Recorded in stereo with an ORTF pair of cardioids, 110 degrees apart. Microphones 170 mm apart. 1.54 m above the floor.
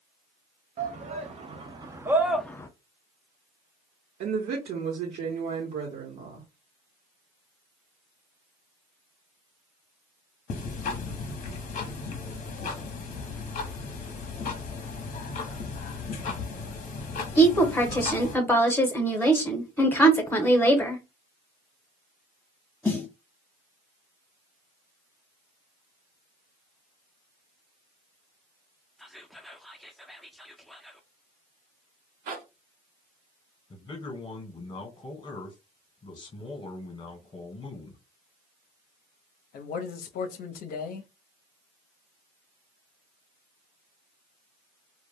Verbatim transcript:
Oh! And the victim was a genuine brother-in-law. Equal partition abolishes annulation and consequently labor. The bigger one we now call Earth, the smaller we now call Moon. And what is a sportsman today?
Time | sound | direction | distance
0.8 | a shout | 45° right | 1.1 m
4.2 | a woman speaking | 70° right | 1.0 m
10.5 | ticking | 45° left | 0.8 m
17.4 | a woman speaking | 15° left | 1.0 m
22.9 | a snare drum | 10° left | 0.7 m
29.0 | whispering | straight ahead | 0.7 m
32.3 | a zipper | 50° right | 1.0 m
33.7 | a man speaking | 25° left | 1.1 m
39.5 | a man speaking | 55° left | 0.7 m